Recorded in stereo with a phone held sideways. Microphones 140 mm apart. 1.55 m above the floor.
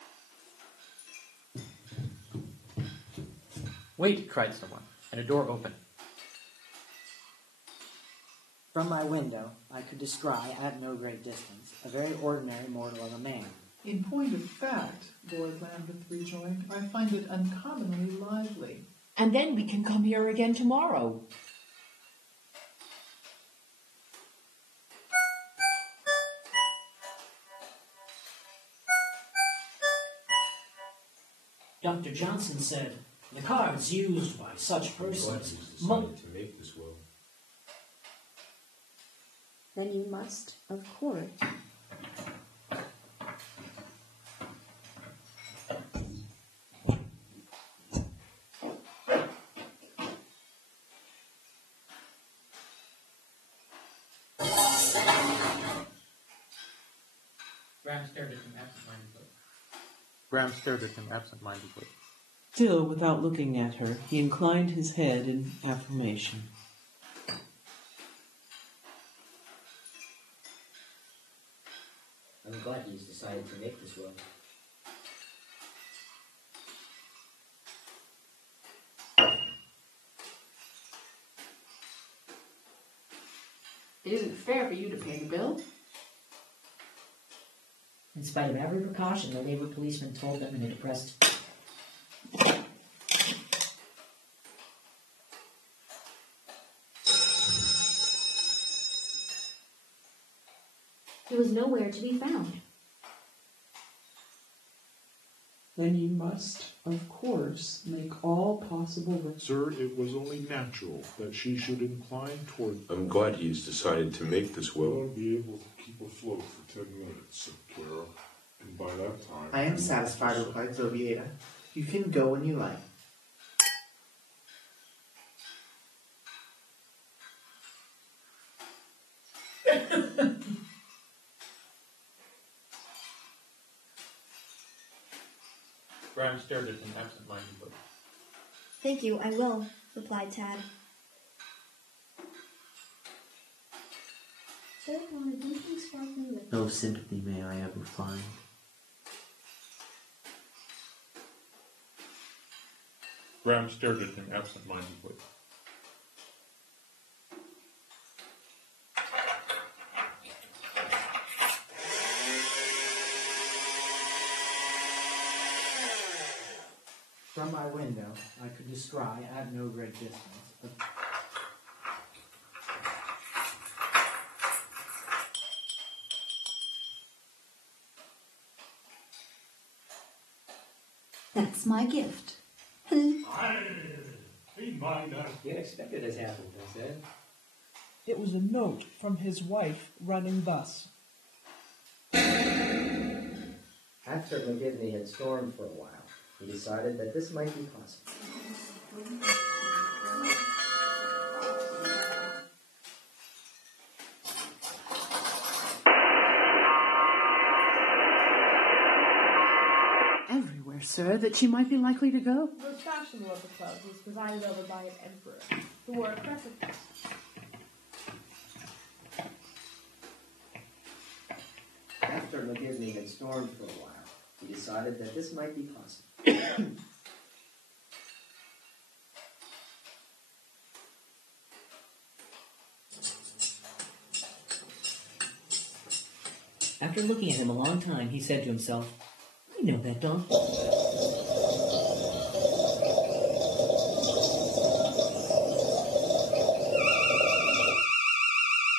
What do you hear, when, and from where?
1.6 s running footsteps: 55° right (ahead or behind), 3 m; by 3.8 s 35° right (ahead or behind), 1.8 m
4.0 s a man speaking: 25° right (ahead or behind), 1.0 m
8.8 s a man speaking: 35° right (ahead or behind), 1.1 m
13.8 s a woman speaking: 35° right (ahead or behind), 1.8 m
19.2 s a woman speaking: 60° right (ahead or behind), 0.9 m
25.1 s a ringtone: 5° right (ahead or behind), 2 m
31.8 s a man speaking: 55° right (ahead or behind), 2.5 m
35.0 s a man speaking: 50° right (ahead or behind), 4 m
39.8 s a woman speaking: 25° left (ahead or behind), 0.6 m
41.4 s typing on a keyboard: 50° right (ahead or behind), 2 m
46.0 s a whoosh: 45° right (ahead or behind), 0.6 m
48.6 s a zipper: 65° right (ahead or behind), 3.5 m
54.4 s dishes clattering: 35° right (ahead or behind), 2 m
57.8 s a man speaking: 80° right, 3.5 m
60.3 s a man speaking: 25° left (ahead or behind), 0.5 m
62.6 s a woman speaking: 50° right (ahead or behind), 0.7 m
67.3 s a clink: 70° right (ahead or behind), 3 m
72.4 s a man speaking: 45° right (ahead or behind), 3.5 m
79.2 s a piano: 65° right (ahead or behind), 3 m
84.0 s a woman speaking: 15° right (ahead or behind), 3 m
88.2 s a man speaking: 90° right, 1.2 m
91.2 s a crack: 60° right (ahead or behind), 0.9 m
97.1 s a bell: 30° right (ahead or behind), 1.4 m
101.3 s a woman speaking: 25° right (ahead or behind), 1.4 m
105.8 s a woman speaking: 35° right (ahead or behind), 1.4 m
109.4 s a man speaking: 10° left (ahead or behind), 1.2 m
112.9 s a man speaking: 5° left (ahead or behind), 1.3 m
114.8 s a man speaking: 75° right (ahead or behind), 3 m
119.5 s a man speaking: 55° right (ahead or behind), 2.5 m
123.6 s a clink: 15° left (ahead or behind), 0.6 m
129.7 s a giggle: 80° right, 4.5 m
136.2 s a man speaking: 55° right (ahead or behind), 3 m
138.8 s a woman speaking: 65° right (ahead or behind), 1.2 m
144.9 s a woman speaking: 75° right (ahead or behind), 3.5 m
146.5 s a man speaking: 5° right (ahead or behind), 1.8 m
153.4 s a man speaking: 85° right, 1.0 m
159.0 s keys jangling: 50° right (ahead or behind), 1.2 m
161.7 s a blender: 85° right, 4 m
167.4 s a man speaking: 65° right (ahead or behind), 1.8 m
170.8 s keys jangling: 10° right (ahead or behind), 2 m
175.3 s a bell: 10° right (ahead or behind), 1.9 m
181.3 s a woman speaking: 15° right (ahead or behind), 1.5 m
183.2 s singing: 40° right (ahead or behind), 2 m
185.4 s a man speaking: 80° right, 3.5 m
188.1 s a woman speaking: 55° left (ahead or behind), 0.6 m
192.1 s an explosion: 45° right (ahead or behind), 2.5 m
194.1 s a man speaking: 25° right (ahead or behind), 1.8 m
198.1 s a chime: 15° right (ahead or behind), 1.1 m
201.4 s a cowbell: 75° right (ahead or behind), 5 m
204.2 s cutlery clinking: 75° right (ahead or behind), 4.5 m
205.9 s a buzzer: 25° right (ahead or behind), 1.0 m
210.3 s a woman speaking: 15° left (ahead or behind), 0.5 m
212.6 s a woman speaking: 45° right (ahead or behind), 1.1 m
215.5 s typing on a keyboard: 65° right (ahead or behind), 1.1 m
222.1 s a man speaking: 50° right (ahead or behind), 2.5 m
226.3 s a cough: 75° right (ahead or behind), 1.2 m
232.9 s scissors: 35° right (ahead or behind), 1.7 m
236.8 s a man speaking: 65° right (ahead or behind), 0.7 m
240.3 s boiling: 50° right (ahead or behind), 3.5 m
246.7 s an alarm: 65° right (ahead or behind), 1.9 m